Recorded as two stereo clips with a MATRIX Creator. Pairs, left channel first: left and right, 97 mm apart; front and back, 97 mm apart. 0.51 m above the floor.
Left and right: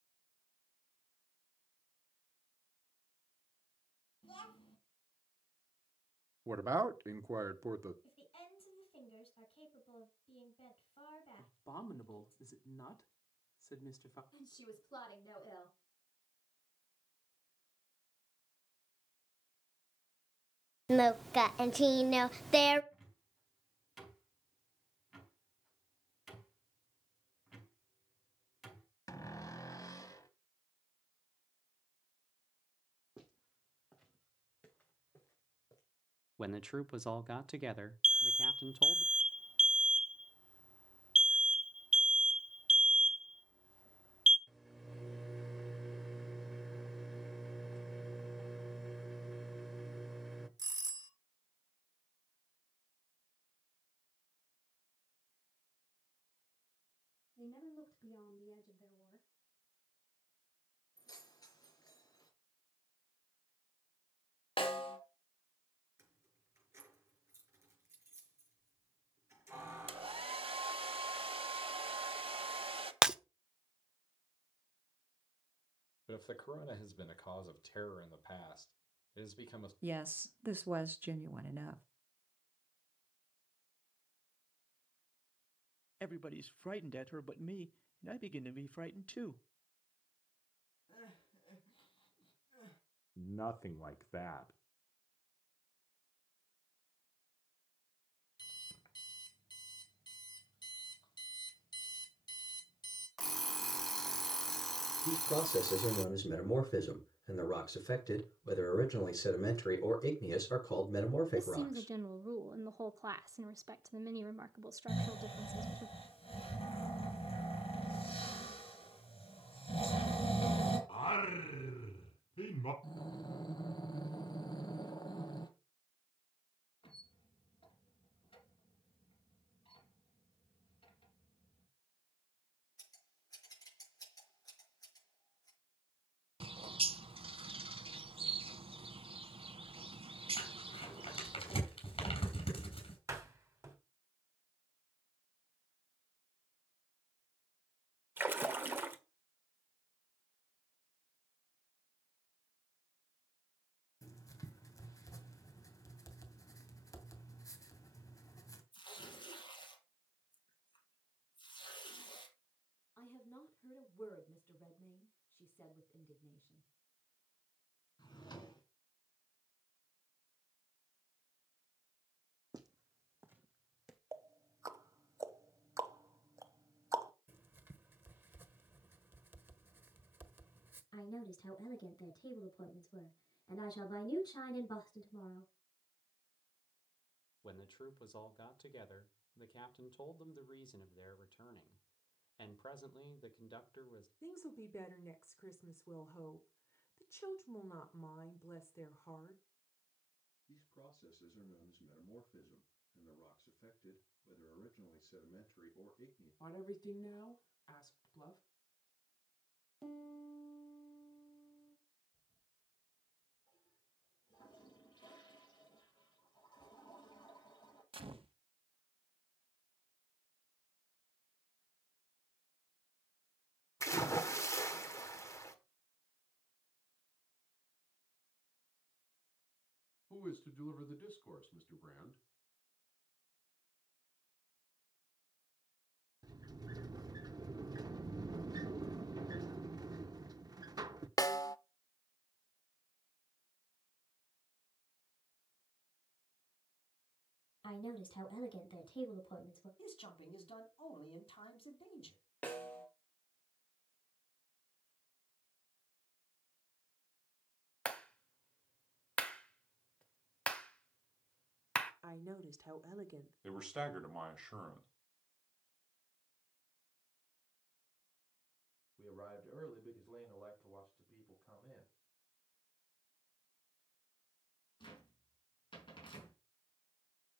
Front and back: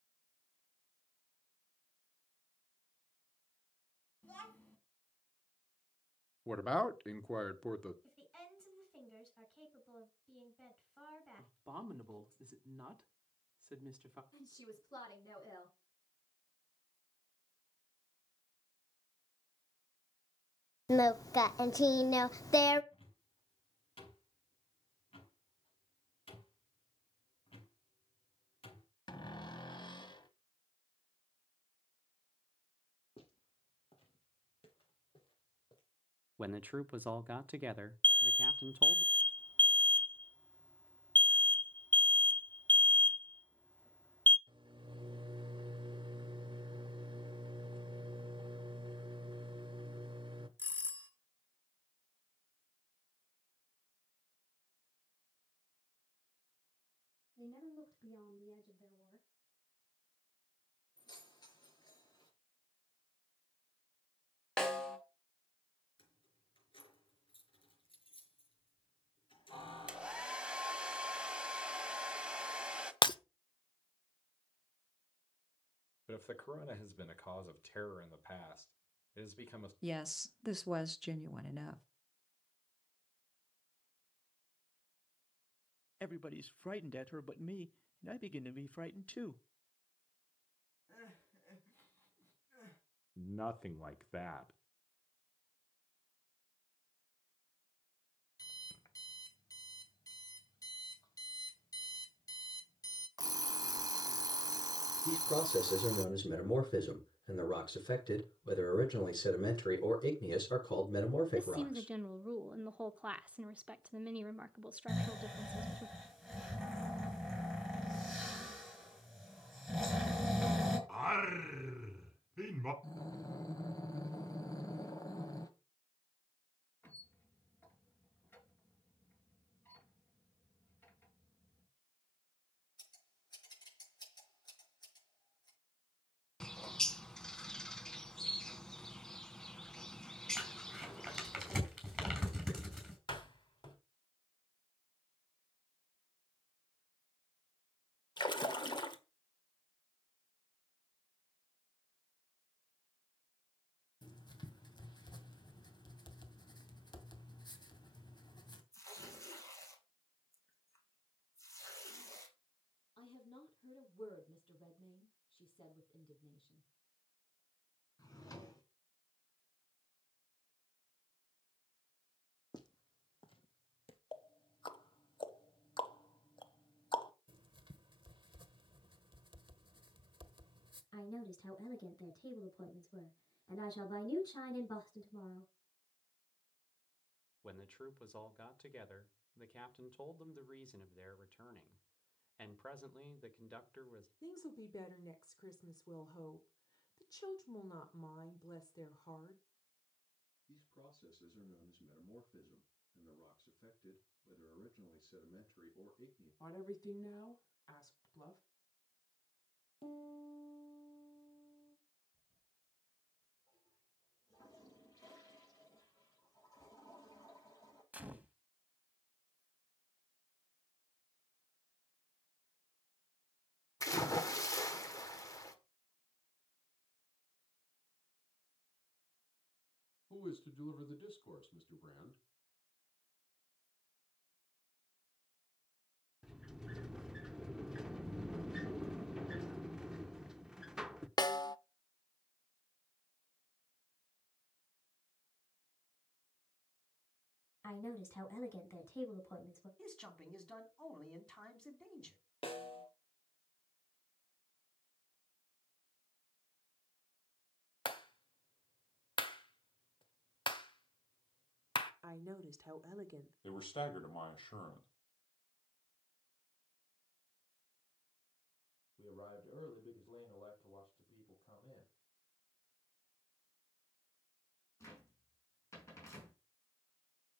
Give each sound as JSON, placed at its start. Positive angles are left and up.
{"t": 4.2, "sound": "a child speaking", "azimuth_deg": 70, "distance_m": 3.5}
{"t": 6.5, "sound": "a man speaking", "azimuth_deg": -75, "distance_m": 1.0}
{"t": 8.0, "sound": "a woman speaking", "azimuth_deg": 80, "distance_m": 6.5}
{"t": 11.4, "sound": "a woman speaking", "azimuth_deg": 105, "distance_m": 1.6}
{"t": 14.3, "sound": "a woman speaking", "azimuth_deg": 45, "distance_m": 7.5}
{"t": 20.9, "sound": "singing", "azimuth_deg": 0, "distance_m": 0.6}
{"t": 22.9, "sound": "a cupboard door", "azimuth_deg": 0, "distance_m": 5.0}
{"t": 29.1, "sound": "a cupboard door", "azimuth_deg": 35, "distance_m": 1.2}
{"t": 33.2, "sound": "footsteps", "azimuth_deg": -5, "distance_m": 6.0}
{"t": 36.4, "sound": "a man speaking", "azimuth_deg": -155, "distance_m": 0.6}
{"t": 38.0, "sound": "an alarm", "azimuth_deg": -20, "distance_m": 0.6}
{"t": 44.5, "sound": "a microwave", "azimuth_deg": 180, "distance_m": 1.2}
{"t": 50.6, "sound": "a doorbell", "azimuth_deg": -120, "distance_m": 1.6}
{"t": 57.4, "sound": "a woman speaking", "azimuth_deg": 40, "distance_m": 4.0}
{"t": 61.0, "sound": "keys jangling", "azimuth_deg": 40, "distance_m": 5.5}
{"t": 64.6, "sound": "a snare drum", "azimuth_deg": 80, "distance_m": 4.0}
{"t": 66.0, "sound": "keys jangling", "azimuth_deg": -25, "distance_m": 4.5}
{"t": 69.9, "sound": "a hair dryer", "azimuth_deg": -100, "distance_m": 1.3}
{"t": 73.0, "sound": "breaking glass", "azimuth_deg": -10, "distance_m": 0.7}
{"t": 76.1, "sound": "a man speaking", "azimuth_deg": 60, "distance_m": 2.0}
{"t": 79.8, "sound": "a woman speaking", "azimuth_deg": -95, "distance_m": 0.7}
{"t": 86.0, "sound": "a man speaking", "azimuth_deg": 45, "distance_m": 0.7}
{"t": 90.9, "sound": "crying", "azimuth_deg": 65, "distance_m": 5.0}
{"t": 93.2, "sound": "a man speaking", "azimuth_deg": 75, "distance_m": 0.8}
{"t": 98.4, "sound": "an alarm clock", "azimuth_deg": 50, "distance_m": 1.6}
{"t": 103.2, "sound": "an alarm clock", "azimuth_deg": 175, "distance_m": 0.6}
{"t": 105.0, "sound": "a man speaking", "azimuth_deg": 40, "distance_m": 8.5}
{"t": 111.3, "sound": "a woman speaking", "azimuth_deg": -110, "distance_m": 1.0}
{"t": 114.9, "sound": "snoring", "azimuth_deg": 90, "distance_m": 4.5}
{"t": 120.9, "sound": "singing", "azimuth_deg": 90, "distance_m": 2.5}
{"t": 122.8, "sound": "breathing", "azimuth_deg": 50, "distance_m": 1.6}
{"t": 126.8, "sound": "a squeak", "azimuth_deg": 70, "distance_m": 3.0}
{"t": 132.8, "sound": "scissors", "azimuth_deg": 40, "distance_m": 6.5}
{"t": 136.4, "sound": "a bird", "azimuth_deg": -85, "distance_m": 0.8}
{"t": 140.4, "sound": "crumpling", "azimuth_deg": 85, "distance_m": 5.0}
{"t": 143.1, "sound": "a door slam", "azimuth_deg": -30, "distance_m": 3.0}
{"t": 148.2, "sound": "a splash", "azimuth_deg": -25, "distance_m": 1.5}
{"t": 154.0, "sound": "writing", "azimuth_deg": 35, "distance_m": 2.0}
{"t": 158.7, "sound": "tearing paper", "azimuth_deg": 60, "distance_m": 2.5}
{"t": 163.0, "sound": "a woman speaking", "azimuth_deg": 20, "distance_m": 5.0}
{"t": 168.0, "sound": "a drawer", "azimuth_deg": 50, "distance_m": 2.5}
{"t": 172.5, "sound": "footsteps", "azimuth_deg": -45, "distance_m": 1.8}
{"t": 174.1, "sound": "ticking", "azimuth_deg": -30, "distance_m": 1.1}
{"t": 177.3, "sound": "writing", "azimuth_deg": -155, "distance_m": 1.2}
{"t": 180.9, "sound": "a woman speaking", "azimuth_deg": 45, "distance_m": 7.0}
{"t": 187.4, "sound": "a man speaking", "azimuth_deg": 75, "distance_m": 1.8}
{"t": 194.2, "sound": "a woman speaking", "azimuth_deg": 35, "distance_m": 1.6}
{"t": 200.5, "sound": "a man speaking", "azimuth_deg": 50, "distance_m": 8.0}
{"t": 206.4, "sound": "a woman speaking", "azimuth_deg": 45, "distance_m": 4.5}
{"t": 209.8, "sound": "a piano", "azimuth_deg": 5, "distance_m": 5.0}
{"t": 212.1, "sound": "a toilet flushing", "azimuth_deg": 50, "distance_m": 8.0}
{"t": 217.9, "sound": "a gunshot", "azimuth_deg": -110, "distance_m": 1.1}
{"t": 223.8, "sound": "a splash", "azimuth_deg": 40, "distance_m": 1.5}
{"t": 230.1, "sound": "a man speaking", "azimuth_deg": 15, "distance_m": 4.5}
{"t": 236.2, "sound": "a sliding door", "azimuth_deg": -100, "distance_m": 0.7}
{"t": 241.2, "sound": "a snare drum", "azimuth_deg": 40, "distance_m": 0.6}
{"t": 247.6, "sound": "a woman speaking", "azimuth_deg": 65, "distance_m": 5.0}
{"t": 249.8, "sound": "a man speaking", "azimuth_deg": 80, "distance_m": 3.5}
{"t": 252.4, "sound": "a snare drum", "azimuth_deg": 15, "distance_m": 4.0}
{"t": 257.9, "sound": "a clap", "azimuth_deg": 15, "distance_m": 1.6}
{"t": 262.0, "sound": "a woman speaking", "azimuth_deg": -135, "distance_m": 1.2}
{"t": 263.4, "sound": "a man speaking", "azimuth_deg": -10, "distance_m": 3.0}
{"t": 269.0, "sound": "a man speaking", "azimuth_deg": 5, "distance_m": 4.5}
{"t": 274.8, "sound": "a cupboard door", "azimuth_deg": 60, "distance_m": 5.5}